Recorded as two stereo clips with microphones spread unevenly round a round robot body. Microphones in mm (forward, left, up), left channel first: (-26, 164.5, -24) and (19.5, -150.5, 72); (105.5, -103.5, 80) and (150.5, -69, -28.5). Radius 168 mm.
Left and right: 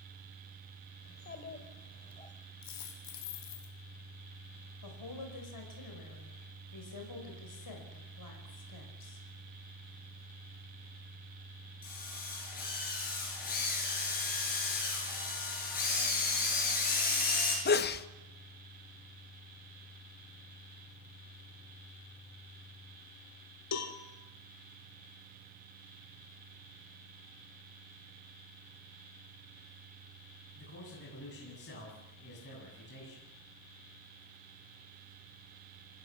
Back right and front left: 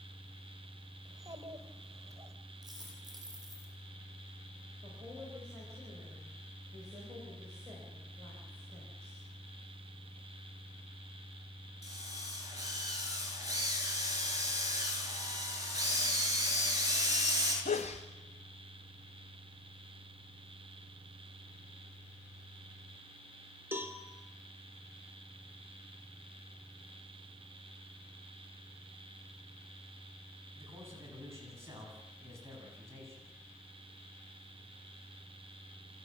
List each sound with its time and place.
1.1 s a child speaking: 40° left, 2.5 m; by 2.3 s 20° left, 3 m
2.6 s a dropped coin: 70° left, 6.5 m
4.8 s a woman speaking: 120° left, 5.5 m
11.8 s a drill: 30° left, 9.5 m
17.6 s a sneeze: 140° left, 1.1 m
23.7 s a cowbell: 60° left, 2 m
30.6 s a man speaking: 40° left, 7.5 m